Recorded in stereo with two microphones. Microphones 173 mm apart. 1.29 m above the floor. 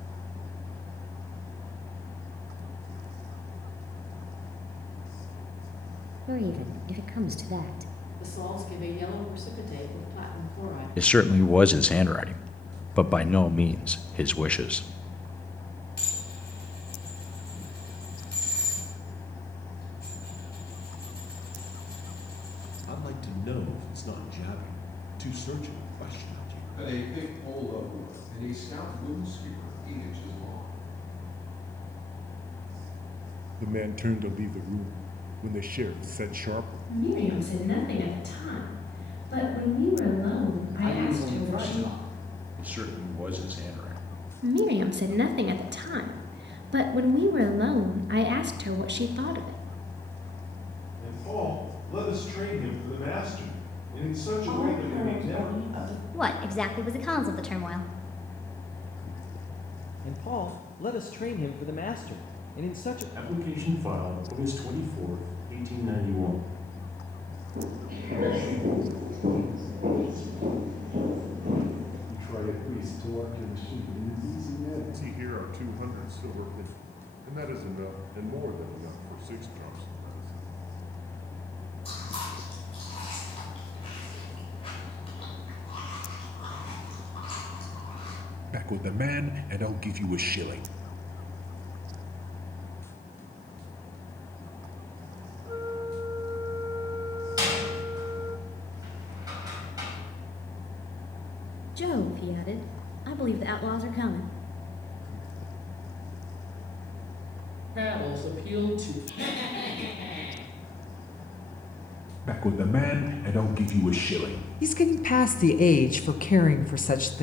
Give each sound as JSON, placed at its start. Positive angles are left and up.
{"t": 6.3, "sound": "a woman speaking", "side_deg": -60, "distance_m": 1.1}
{"t": 8.2, "sound": "a woman speaking", "side_deg": 60, "distance_m": 3.5}
{"t": 11.0, "sound": "a man speaking", "side_deg": 5, "distance_m": 0.5}
{"t": 16.0, "sound": "dishes clattering", "side_deg": 65, "distance_m": 6.5}
{"t": 22.9, "sound": "a man speaking", "side_deg": 70, "distance_m": 1.8}
{"t": 26.7, "sound": "a man speaking", "side_deg": 20, "distance_m": 7.5}
{"t": 33.6, "sound": "a man speaking", "side_deg": -55, "distance_m": 0.7}
{"t": 36.9, "sound": "a woman speaking", "side_deg": 85, "distance_m": 6.0}
{"t": 40.8, "sound": "a man speaking", "side_deg": -40, "distance_m": 3.0}
{"t": 42.6, "sound": "a man speaking", "side_deg": -10, "distance_m": 2.0}
{"t": 44.4, "sound": "a woman speaking", "side_deg": -80, "distance_m": 1.3}
{"t": 51.0, "sound": "a man speaking", "side_deg": 25, "distance_m": 5.0}
{"t": 54.5, "sound": "a woman speaking", "side_deg": -40, "distance_m": 4.0}
{"t": 56.1, "sound": "a woman speaking", "side_deg": 5, "distance_m": 1.7}
{"t": 60.0, "sound": "a man speaking", "side_deg": 50, "distance_m": 0.8}
{"t": 63.1, "sound": "a man speaking", "side_deg": -15, "distance_m": 3.5}
{"t": 67.5, "sound": "footsteps", "side_deg": -55, "distance_m": 2.5}
{"t": 72.1, "sound": "a man speaking", "side_deg": 25, "distance_m": 4.0}
{"t": 74.9, "sound": "a man speaking", "side_deg": -65, "distance_m": 1.5}
{"t": 81.8, "sound": "chewing", "side_deg": 35, "distance_m": 6.5}
{"t": 88.5, "sound": "a man speaking", "side_deg": -60, "distance_m": 0.6}
{"t": 95.5, "sound": "a flute", "side_deg": -25, "distance_m": 0.8}
{"t": 97.4, "sound": "a door slam", "side_deg": -20, "distance_m": 6.0}
{"t": 101.8, "sound": "a woman speaking", "side_deg": 75, "distance_m": 1.3}
{"t": 107.8, "sound": "a woman speaking", "side_deg": -85, "distance_m": 3.0}
{"t": 109.1, "sound": "laughter", "side_deg": 90, "distance_m": 6.5}
{"t": 112.2, "sound": "a man speaking", "side_deg": 15, "distance_m": 1.0}
{"t": 114.6, "sound": "a woman speaking", "side_deg": 50, "distance_m": 0.9}